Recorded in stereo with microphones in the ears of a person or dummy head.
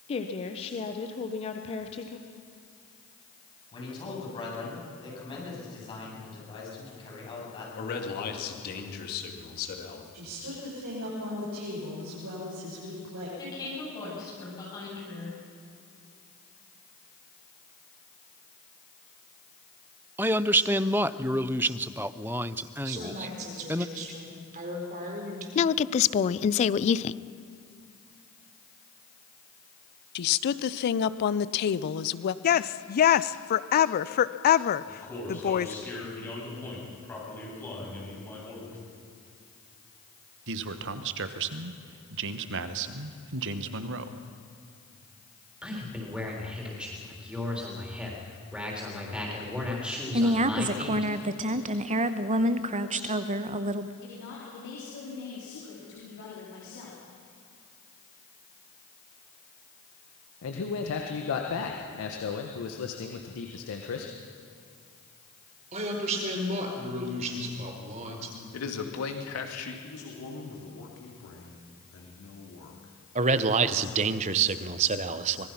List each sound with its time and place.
0.1 s a woman speaking: 35° left (ahead or behind), 1.1 m
3.7 s a man speaking: 30° left (ahead or behind), 9 m
7.8 s a man speaking: 55° left (ahead or behind), 3 m
10.1 s a woman speaking: 85° right, 5.5 m
13.4 s a woman speaking: 25° left (ahead or behind), 10 m
20.2 s a man speaking: 10° right (ahead or behind), 0.6 m
22.9 s a woman speaking: 45° right (ahead or behind), 4.5 m
25.6 s a woman speaking: 35° left (ahead or behind), 0.6 m
30.1 s a woman speaking: 60° left (ahead or behind), 0.8 m
32.4 s a woman speaking: 45° left (ahead or behind), 0.6 m
34.9 s a man speaking: 15° left (ahead or behind), 8.5 m
40.5 s a man speaking: 65° right (ahead or behind), 1.3 m
45.6 s a man speaking: 5° right (ahead or behind), 3.5 m
50.1 s a woman speaking: 30° right (ahead or behind), 0.9 m
54.0 s a woman speaking: 65° left (ahead or behind), 4.5 m
60.4 s a man speaking: 75° left (ahead or behind), 1.5 m
65.7 s a man speaking: 40° right (ahead or behind), 4.5 m
68.5 s a man speaking: 80° left, 2.5 m
69.8 s a man speaking: 70° left (ahead or behind), 3 m
73.2 s a man speaking: 40° right (ahead or behind), 1.0 m